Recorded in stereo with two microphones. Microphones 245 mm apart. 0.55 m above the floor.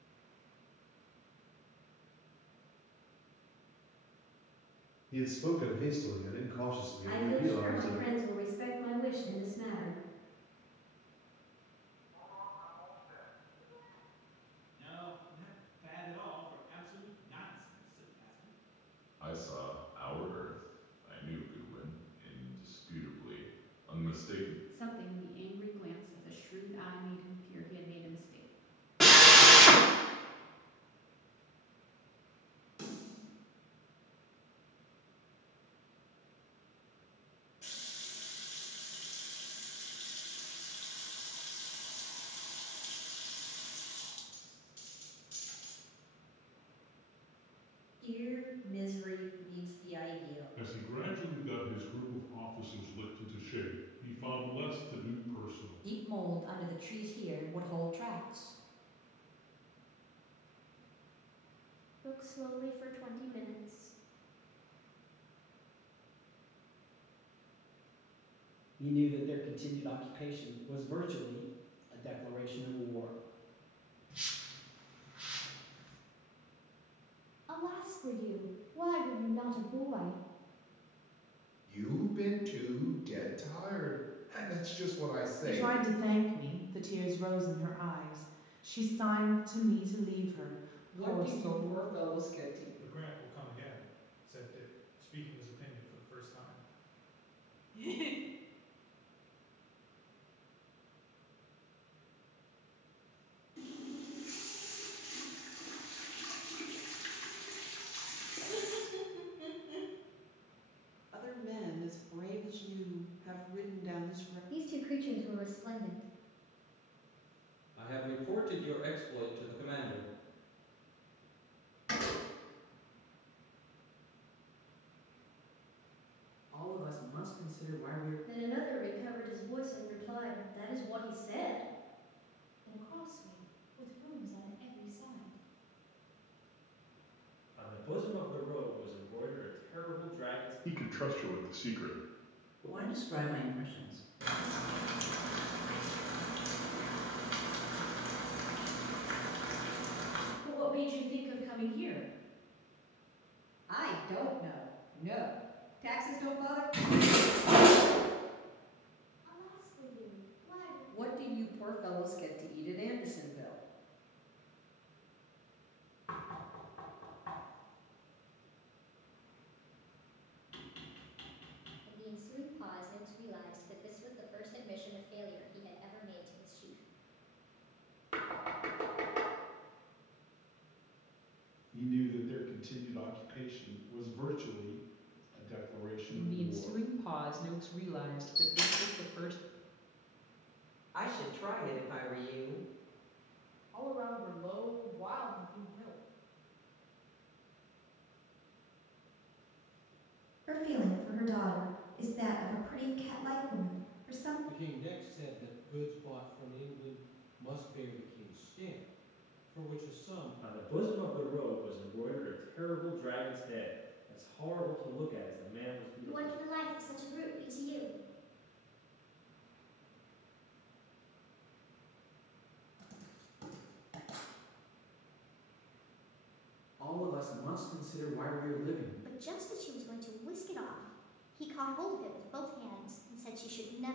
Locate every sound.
5.1 s a man speaking: 55° left (ahead or behind), 1.6 m; by 8.1 s 20° right (ahead or behind), 0.7 m
7.0 s a woman speaking: 60° left (ahead or behind), 2.0 m
12.1 s a man speaking: 70° left (ahead or behind), 1.9 m
14.7 s a man speaking: 30° right (ahead or behind), 1.4 m
19.2 s a man speaking: 10° left (ahead or behind), 1.4 m
24.6 s a woman speaking: 30° left (ahead or behind), 0.8 m
29.0 s a drill: centre (ahead or behind), 0.8 m
32.8 s a snare drum: 30° right (ahead or behind), 1.4 m
37.6 s a running tap: 30° left (ahead or behind), 0.5 m
44.3 s a dropped coin: 80° left, 1.9 m
48.0 s a woman speaking: 40° left (ahead or behind), 1.3 m
50.6 s a man speaking: 40° left (ahead or behind), 1.5 m
55.8 s a woman speaking: 20° right (ahead or behind), 0.7 m
62.0 s a woman speaking: 10° right (ahead or behind), 0.7 m
68.8 s a man speaking: 25° left (ahead or behind), 0.7 m
74.1 s a whoosh: 5° right (ahead or behind), 0.6 m
77.5 s a woman speaking: 20° right (ahead or behind), 0.6 m
81.7 s a man speaking: 5° left (ahead or behind), 1.0 m
85.5 s a woman speaking: 15° right (ahead or behind), 0.6 m
90.9 s a woman speaking: 60° left (ahead or behind), 1.9 m
92.8 s a man speaking: 50° left (ahead or behind), 1.8 m
97.7 s a giggle: 10° left (ahead or behind), 0.5 m
103.6 s a running tap: 25° left (ahead or behind), 0.7 m
108.5 s laughter: 30° right (ahead or behind), 1.6 m
111.1 s a woman speaking: 40° right (ahead or behind), 1.0 m
114.5 s a woman speaking: 20° right (ahead or behind), 0.8 m
117.8 s a man speaking: 40° left (ahead or behind), 1.3 m
121.9 s a door slam: 75° left (ahead or behind), 1.3 m
126.5 s a man speaking: 50° left (ahead or behind), 1.9 m
128.3 s a woman speaking: 35° left (ahead or behind), 1.2 m
132.7 s a woman speaking: 60° left (ahead or behind), 1.9 m
137.6 s a man speaking: 50° left (ahead or behind), 2.0 m
140.7 s a man speaking: 15° left (ahead or behind), 0.7 m
142.6 s a man speaking: 15° left (ahead or behind), 0.9 m
144.2 s frying: 60° right (ahead or behind), 0.6 m
150.4 s a woman speaking: 55° left (ahead or behind), 1.7 m
153.7 s a woman speaking: 40° right (ahead or behind), 0.9 m
156.7 s a splash: 25° right (ahead or behind), 0.6 m
159.2 s a woman speaking: 70° left (ahead or behind), 1.9 m
160.9 s a woman speaking: 35° left (ahead or behind), 0.7 m
166.1 s knocking: 65° left (ahead or behind), 0.7 m
171.8 s a woman speaking: 20° right (ahead or behind), 0.9 m
178.1 s knocking: 30° right (ahead or behind), 0.9 m
181.7 s a man speaking: centre (ahead or behind), 1.4 m
186.1 s a woman speaking: 5° left (ahead or behind), 0.6 m
188.3 s a camera shutter: 85° left, 1.7 m
190.9 s a woman speaking: 5° right (ahead or behind), 1.1 m
193.7 s a woman speaking: 20° right (ahead or behind), 1.0 m
200.5 s a woman speaking: 50° right (ahead or behind), 1.2 m
204.5 s a man speaking: 60° left (ahead or behind), 1.7 m
210.4 s a man speaking: 55° left (ahead or behind), 1.7 m
216.0 s a woman speaking: 50° left (ahead or behind), 1.6 m
222.8 s writing: 45° right (ahead or behind), 1.2 m
226.8 s a man speaking: 35° left (ahead or behind), 0.8 m
229.1 s a woman speaking: 5° left (ahead or behind), 0.7 m